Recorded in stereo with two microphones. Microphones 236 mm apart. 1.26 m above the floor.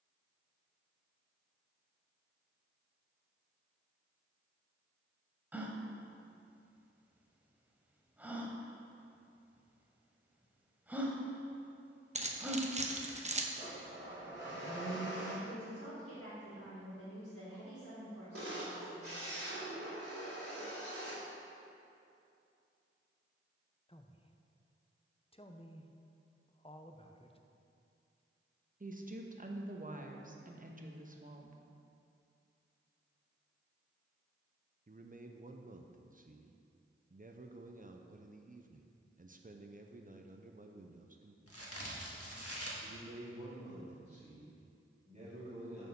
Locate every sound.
5.5 s a gasp: 10° right (ahead or behind), 1.1 m
12.2 s keys jangling: 30° right (ahead or behind), 0.8 m
13.6 s a blender: 55° left (ahead or behind), 3.5 m
15.4 s a woman speaking: 85° left, 3.5 m
18.3 s a camera shutter: 70° right (ahead or behind), 3 m
23.9 s a man speaking: 25° left (ahead or behind), 0.6 m
28.8 s a woman speaking: 35° right (ahead or behind), 0.9 m
34.9 s a man speaking: 35° right (ahead or behind), 0.6 m
41.5 s a crack: 80° left, 1.6 m
42.8 s a man speaking: 30° right (ahead or behind), 3 m